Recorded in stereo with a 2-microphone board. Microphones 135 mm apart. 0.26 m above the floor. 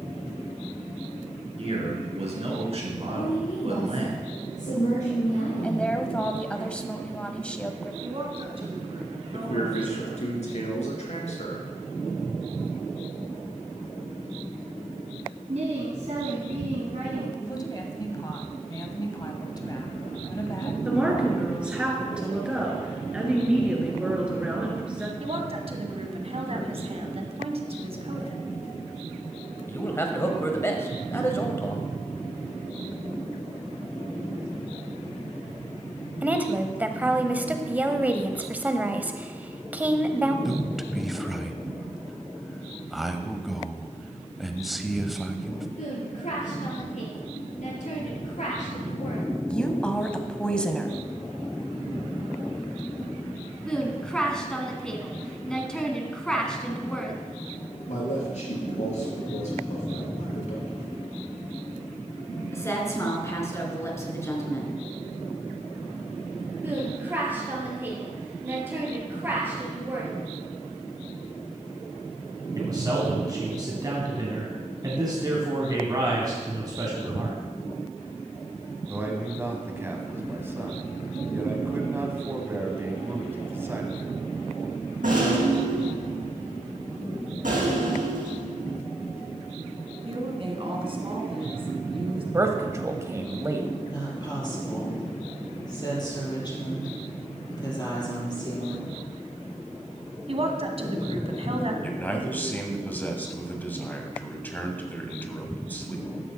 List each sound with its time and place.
1.6 s a man speaking: 50° right (ahead or behind), 4 m
3.1 s a woman speaking: 65° left (ahead or behind), 3 m
5.6 s a woman speaking: 10° left (ahead or behind), 1.2 m
8.0 s a woman speaking: 45° right (ahead or behind), 2 m
9.3 s a man speaking: 60° left (ahead or behind), 3 m
15.5 s a woman speaking: 60° right (ahead or behind), 1.9 m
17.4 s a woman speaking: 30° left (ahead or behind), 1.8 m
20.9 s a woman speaking: 10° right (ahead or behind), 3.5 m
25.2 s a woman speaking: 50° right (ahead or behind), 1.9 m
29.7 s a man speaking: 20° left (ahead or behind), 1.5 m
36.2 s a woman speaking: 15° right (ahead or behind), 1.0 m
40.5 s a man speaking: centre (ahead or behind), 0.9 m
45.8 s a woman speaking: 65° left (ahead or behind), 5.5 m
49.5 s a woman speaking: 5° left (ahead or behind), 1.3 m
53.6 s a woman speaking: 5° left (ahead or behind), 1.9 m
57.9 s a man speaking: 65° left (ahead or behind), 6 m
62.5 s a woman speaking: 20° left (ahead or behind), 3.5 m
66.6 s a woman speaking: 15° right (ahead or behind), 5.5 m
72.5 s a man speaking: 30° right (ahead or behind), 2 m
78.9 s a man speaking: 20° right (ahead or behind), 1.8 m
85.0 s a rattle: 80° right, 3.5 m
90.1 s a woman speaking: 45° right (ahead or behind), 2.5 m
92.3 s a man speaking: 25° right (ahead or behind), 1.0 m
93.9 s a woman speaking: 35° left (ahead or behind), 6 m
100.3 s a woman speaking: 50° right (ahead or behind), 1.9 m
101.8 s a man speaking: 15° left (ahead or behind), 2.0 m